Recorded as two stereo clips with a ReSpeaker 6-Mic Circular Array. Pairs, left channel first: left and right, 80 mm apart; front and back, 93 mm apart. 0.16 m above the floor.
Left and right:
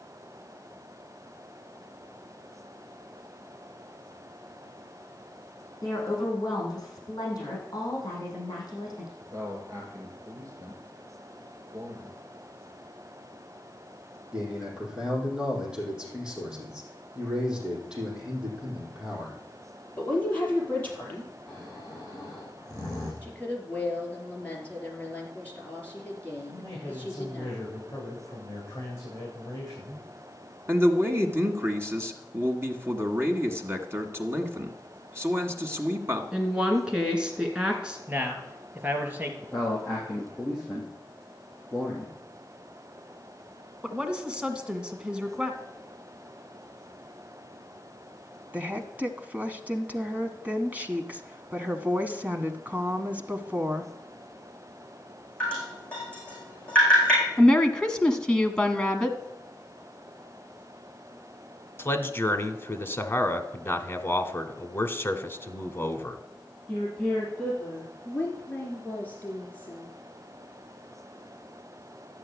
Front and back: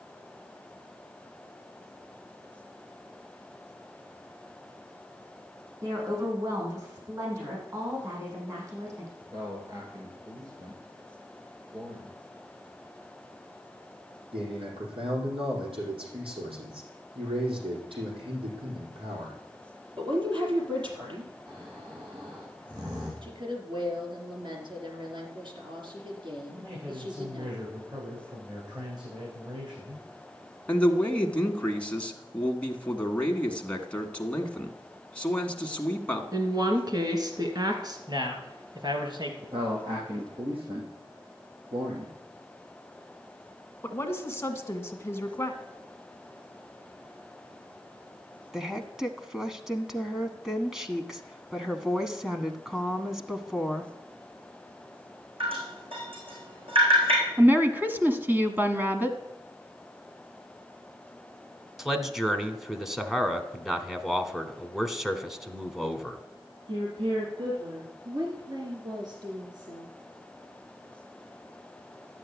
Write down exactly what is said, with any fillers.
They are overwhelmed with splendor of all that is immaculate and fellow acting policeman, Florida. Gaining a profound knowledge of its resources, he raised it to an independent power. But when you have your bridge party... She could have wailed and lamented and relinquished all she had gained, but she did not. Recovered from their trance of admiration. And the way it increases will be for the radius vector to lengthen, so as to sweep up. In one case, the axe... Now, if I were to take... fellow acting policeman, Florian. But what is the substance of his request? The hectic flushed into her thin cheeks, but her voice sounded calm as before. A Merry Christmas to you, Bun Rabbit. Sled's journey through the Sahara could not have offered a worse surface to move over. You appeared thither with plain voice doing so.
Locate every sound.
5.8 s a woman speaking: 130° left, 7.5 m
9.2 s a man speaking: 130° right, 4 m
14.3 s a man speaking: 170° right, 5.5 m
20.0 s a woman speaking: 160° left, 5 m
21.5 s snoring: 135° left, 9 m
23.2 s a woman speaking: 160° left, 3.5 m
26.5 s a man speaking: 145° left, 9 m
30.7 s a man speaking: 65° right, 1.4 m
36.3 s a woman speaking: 165° right, 1.7 m
38.1 s a man speaking: 150° right, 2.5 m
39.4 s a man speaking: 170° left, 5 m
43.8 s a woman speaking: 25° right, 1.4 m
48.5 s a woman speaking: 105° right, 1.1 m
55.4 s dripping: 165° left, 6.5 m
57.4 s a woman speaking: 155° left, 1.2 m
61.8 s a man speaking: 100° left, 1.1 m
66.7 s a woman speaking: 160° left, 4 m
68.0 s a woman speaking: 155° left, 2 m